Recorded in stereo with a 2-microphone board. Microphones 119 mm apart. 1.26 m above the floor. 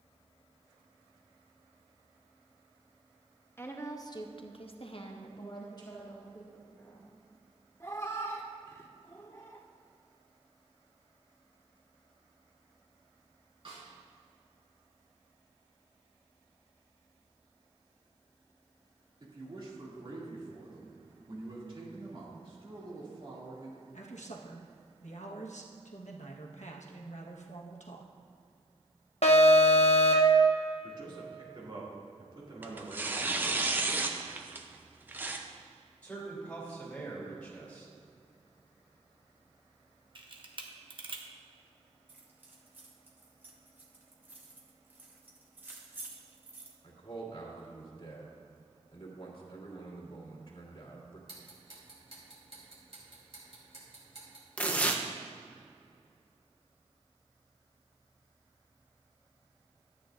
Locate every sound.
3.6 s a woman speaking: 20° left (ahead or behind), 1.0 m; by 7.1 s 25° left (ahead or behind), 2.5 m
7.8 s a cat meowing: 25° left (ahead or behind), 0.9 m
13.7 s a snare drum: 50° right (ahead or behind), 3 m
19.2 s a man speaking: 45° right (ahead or behind), 2.5 m
23.9 s a man speaking: 85° left, 1.2 m
29.2 s an alarm: 65° left (ahead or behind), 0.8 m
30.8 s a man speaking: 40° right (ahead or behind), 2.5 m
32.6 s tearing paper: 15° right (ahead or behind), 0.6 m
36.0 s a man speaking: 10° left (ahead or behind), 3 m
40.1 s a camera shutter: 45° right (ahead or behind), 0.9 m
42.1 s keys jangling: 15° right (ahead or behind), 1.3 m
46.8 s a man speaking: 45° left (ahead or behind), 2 m
51.3 s ticking: 60° right (ahead or behind), 3 m
54.6 s tearing paper: 10° left (ahead or behind), 0.7 m